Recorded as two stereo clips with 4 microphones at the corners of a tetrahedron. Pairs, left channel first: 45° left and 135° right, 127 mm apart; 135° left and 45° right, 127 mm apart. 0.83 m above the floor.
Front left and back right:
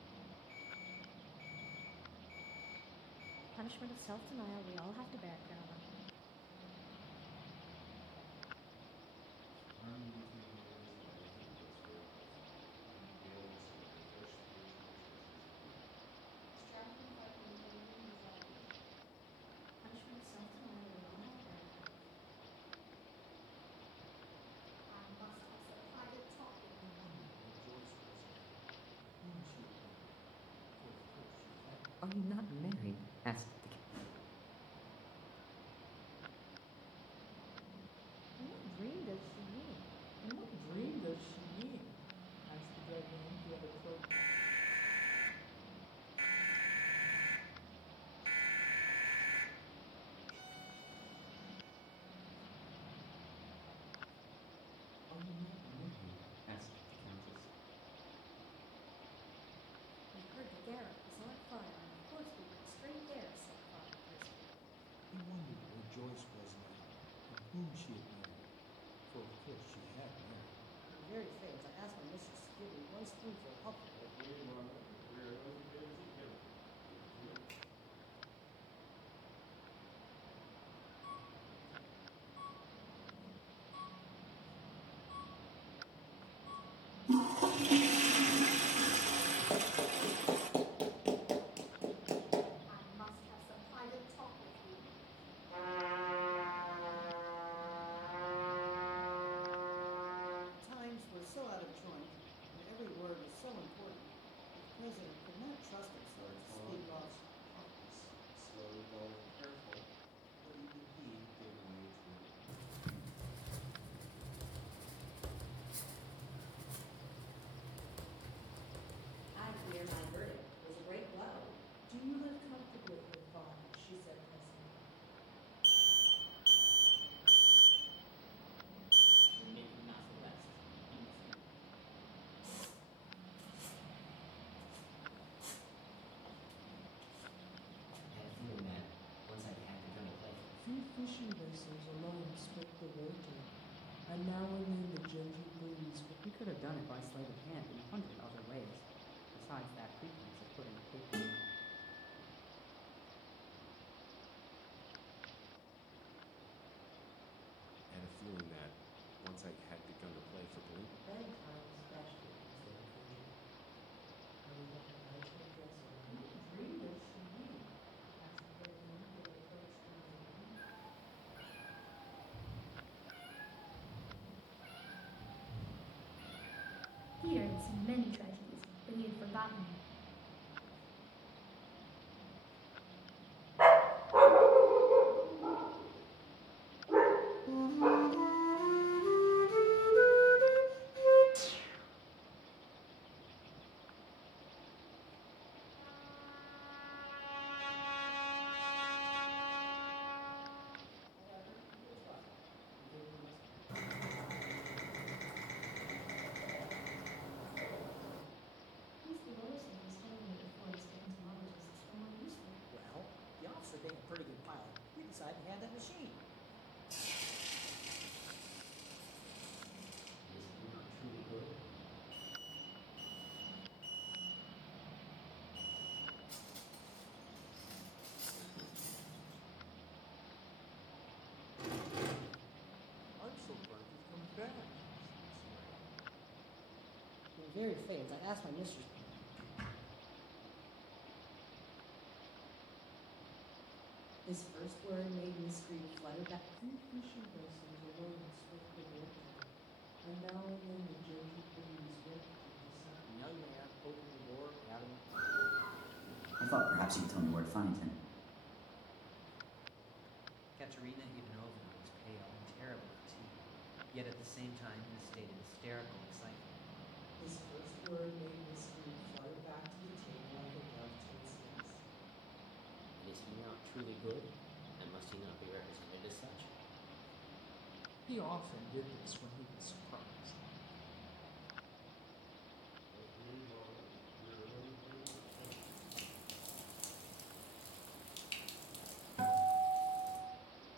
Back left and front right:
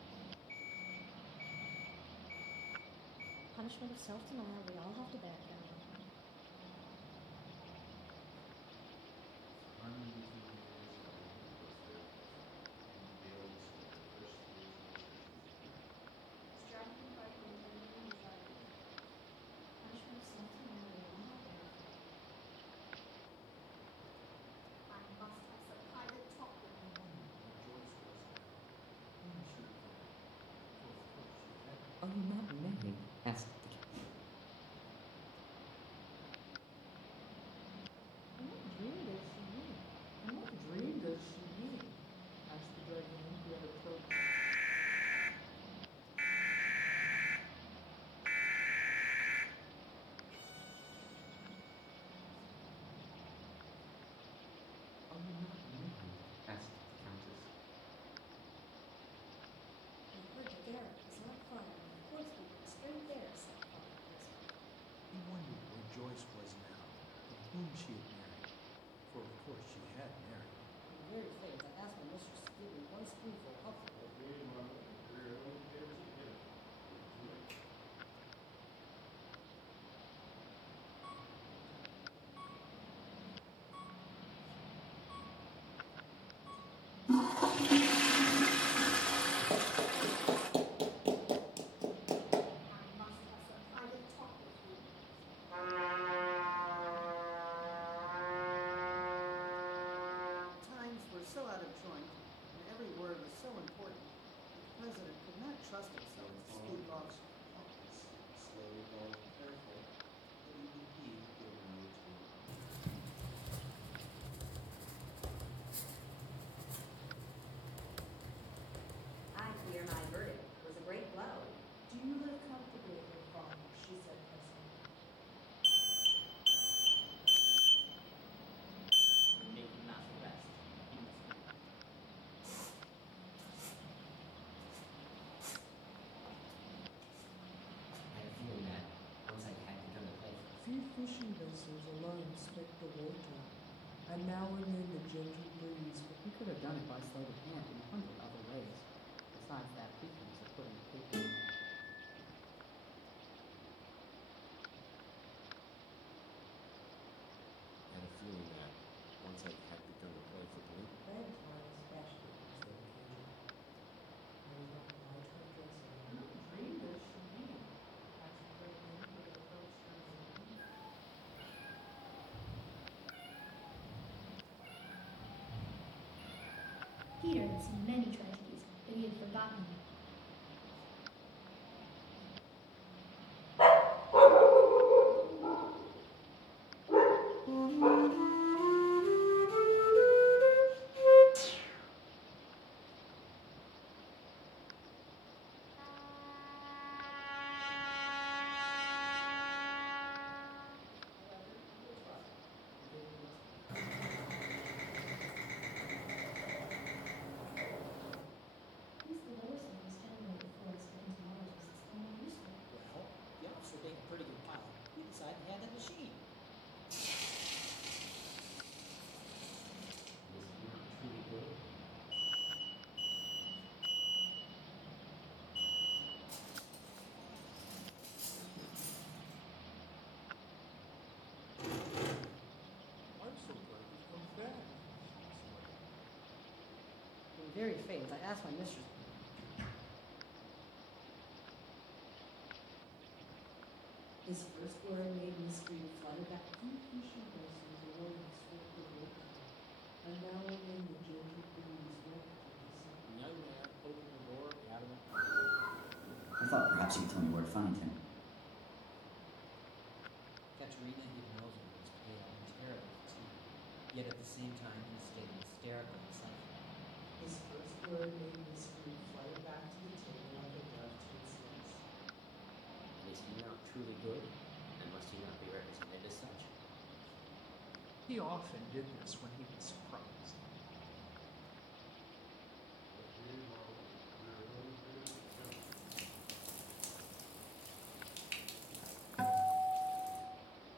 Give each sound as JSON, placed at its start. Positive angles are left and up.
{"t": 0.5, "sound": "an alarm clock", "azimuth_deg": -25, "distance_m": 3.0}
{"t": 3.5, "sound": "a woman speaking", "azimuth_deg": -65, "distance_m": 0.7}
{"t": 9.7, "sound": "a man speaking", "azimuth_deg": 30, "distance_m": 4.5}
{"t": 16.5, "sound": "a woman speaking", "azimuth_deg": 65, "distance_m": 1.8}
{"t": 19.7, "sound": "a woman speaking", "azimuth_deg": -25, "distance_m": 3.5}
{"t": 24.9, "sound": "a woman speaking", "azimuth_deg": -165, "distance_m": 1.8}
{"t": 26.8, "sound": "a man speaking", "azimuth_deg": -115, "distance_m": 1.2}
{"t": 32.0, "sound": "a man speaking", "azimuth_deg": -30, "distance_m": 0.6}
{"t": 33.9, "sound": "a whoosh", "azimuth_deg": -30, "distance_m": 1.2}
{"t": 38.4, "sound": "a woman speaking", "azimuth_deg": 125, "distance_m": 0.6}
{"t": 40.2, "sound": "a woman speaking", "azimuth_deg": 85, "distance_m": 1.0}
{"t": 44.1, "sound": "an alarm", "azimuth_deg": -125, "distance_m": 0.6}
{"t": 50.3, "sound": "a violin", "azimuth_deg": 30, "distance_m": 4.5}
{"t": 55.1, "sound": "a man speaking", "azimuth_deg": 35, "distance_m": 1.1}
{"t": 60.1, "sound": "a woman speaking", "azimuth_deg": 150, "distance_m": 1.1}
{"t": 65.1, "sound": "a man speaking", "azimuth_deg": 50, "distance_m": 0.7}
{"t": 70.9, "sound": "a man speaking", "azimuth_deg": 165, "distance_m": 0.9}
{"t": 73.9, "sound": "a man speaking", "azimuth_deg": 100, "distance_m": 1.6}
{"t": 77.5, "sound": "a finger snap", "azimuth_deg": -35, "distance_m": 3.0}
{"t": 81.0, "sound": "a camera shutter", "azimuth_deg": 40, "distance_m": 1.7}
{"t": 87.1, "sound": "a toilet flushing", "azimuth_deg": -145, "distance_m": 0.6}
{"t": 89.5, "sound": "running footsteps", "azimuth_deg": -15, "distance_m": 1.8}
{"t": 92.7, "sound": "a woman speaking", "azimuth_deg": -20, "distance_m": 2.5}
{"t": 95.5, "sound": "a trumpet", "azimuth_deg": 40, "distance_m": 3.5}
{"t": 100.5, "sound": "a man speaking", "azimuth_deg": 15, "distance_m": 0.9}
{"t": 106.1, "sound": "a man speaking", "azimuth_deg": -70, "distance_m": 1.5}
{"t": 112.5, "sound": "writing", "azimuth_deg": -85, "distance_m": 0.8}
{"t": 119.3, "sound": "a woman speaking", "azimuth_deg": 55, "distance_m": 3.0}
{"t": 121.9, "sound": "a woman speaking", "azimuth_deg": 10, "distance_m": 2.0}
{"t": 125.6, "sound": "an alarm", "azimuth_deg": -135, "distance_m": 0.7}
{"t": 129.4, "sound": "a man speaking", "azimuth_deg": -145, "distance_m": 1.1}
{"t": 132.4, "sound": "a squeak", "azimuth_deg": 15, "distance_m": 1.3}
{"t": 138.1, "sound": "a man speaking", "azimuth_deg": 35, "distance_m": 4.0}
{"t": 140.5, "sound": "a woman speaking", "azimuth_deg": 80, "distance_m": 0.9}
{"t": 146.2, "sound": "a man speaking", "azimuth_deg": 105, "distance_m": 0.9}
{"t": 151.1, "sound": "a guitar", "azimuth_deg": 125, "distance_m": 1.9}
{"t": 157.9, "sound": "a man speaking", "azimuth_deg": 105, "distance_m": 0.5}
{"t": 161.0, "sound": "a woman speaking", "azimuth_deg": 125, "distance_m": 2.5}
{"t": 166.0, "sound": "a woman speaking", "azimuth_deg": 30, "distance_m": 4.0}
{"t": 170.6, "sound": "a cat meowing", "azimuth_deg": -20, "distance_m": 3.5}
{"t": 177.2, "sound": "a woman speaking", "azimuth_deg": -60, "distance_m": 1.1}
{"t": 183.6, "sound": "a dog barking", "azimuth_deg": 155, "distance_m": 0.6}
{"t": 187.5, "sound": "a flute", "azimuth_deg": 100, "distance_m": 0.8}
{"t": 191.3, "sound": "a whoosh", "azimuth_deg": 170, "distance_m": 2.0}
{"t": 195.8, "sound": "a trumpet", "azimuth_deg": 40, "distance_m": 1.5}
{"t": 201.2, "sound": "a man speaking", "azimuth_deg": -95, "distance_m": 1.6}
{"t": 203.7, "sound": "typing on a keyboard", "azimuth_deg": 30, "distance_m": 4.0}
{"t": 209.0, "sound": "a woman speaking", "azimuth_deg": -20, "distance_m": 3.5}
{"t": 212.7, "sound": "a man speaking", "azimuth_deg": 155, "distance_m": 0.9}
{"t": 216.9, "sound": "frying", "azimuth_deg": 35, "distance_m": 3.0}
{"t": 220.2, "sound": "a man speaking", "azimuth_deg": 30, "distance_m": 4.0}
{"t": 222.1, "sound": "an alarm", "azimuth_deg": 115, "distance_m": 3.0}
{"t": 226.3, "sound": "cutlery clinking", "azimuth_deg": 125, "distance_m": 2.5}
{"t": 231.6, "sound": "a rattle", "azimuth_deg": 170, "distance_m": 0.9}
{"t": 233.2, "sound": "a man speaking", "azimuth_deg": -75, "distance_m": 0.9}
{"t": 237.4, "sound": "a man speaking", "azimuth_deg": -150, "distance_m": 0.7}
{"t": 238.9, "sound": "a drawer", "azimuth_deg": 135, "distance_m": 3.5}
{"t": 244.3, "sound": "a woman speaking", "azimuth_deg": -50, "distance_m": 1.7}
{"t": 246.5, "sound": "a woman speaking", "azimuth_deg": 135, "distance_m": 1.3}
{"t": 253.1, "sound": "a man speaking", "azimuth_deg": -15, "distance_m": 0.8}
{"t": 255.1, "sound": "a bird", "azimuth_deg": 25, "distance_m": 4.0}
{"t": 256.4, "sound": "a man speaking", "azimuth_deg": -75, "distance_m": 1.2}
{"t": 260.6, "sound": "a man speaking", "azimuth_deg": -55, "distance_m": 0.9}
{"t": 267.2, "sound": "a woman speaking", "azimuth_deg": 10, "distance_m": 3.0}
{"t": 273.0, "sound": "a man speaking", "azimuth_deg": -95, "distance_m": 0.8}
{"t": 278.1, "sound": "a woman speaking", "azimuth_deg": 35, "distance_m": 0.8}
{"t": 282.9, "sound": "a man speaking", "azimuth_deg": 75, "distance_m": 1.5}
{"t": 285.1, "sound": "dripping", "azimuth_deg": 25, "distance_m": 1.0}
{"t": 289.2, "sound": "a guitar", "azimuth_deg": -125, "distance_m": 0.9}